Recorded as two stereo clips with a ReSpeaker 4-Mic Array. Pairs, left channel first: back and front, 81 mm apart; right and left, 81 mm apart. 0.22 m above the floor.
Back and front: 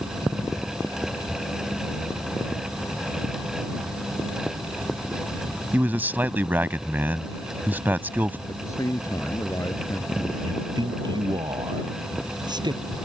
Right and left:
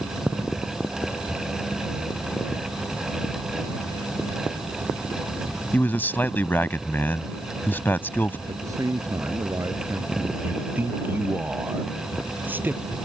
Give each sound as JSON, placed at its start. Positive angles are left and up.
{"t": 5.7, "sound": "a man speaking", "azimuth_deg": -45}
{"t": 8.5, "sound": "a man speaking", "azimuth_deg": 135}
{"t": 10.4, "sound": "a man speaking", "azimuth_deg": 25}